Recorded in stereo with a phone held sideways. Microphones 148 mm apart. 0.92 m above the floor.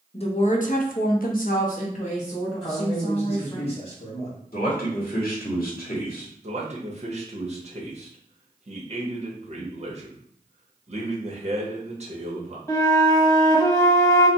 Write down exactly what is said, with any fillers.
The words had formed themselves into a sort of sing-song refrain. Selecting a fish to his taste, selecting a fish to his taste, he ate it at great leisure, leaving the head and the tail upon.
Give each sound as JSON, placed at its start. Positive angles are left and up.
{"t": 0.1, "sound": "a woman speaking", "side_deg": 40, "distance_m": 0.8}
{"t": 2.6, "sound": "a man speaking", "side_deg": 40, "distance_m": 1.9}
{"t": 4.5, "sound": "a man speaking", "side_deg": 75, "distance_m": 1.9}
{"t": 6.4, "sound": "a man speaking", "side_deg": -45, "distance_m": 0.9}
{"t": 12.7, "sound": "a flute", "side_deg": 20, "distance_m": 1.1}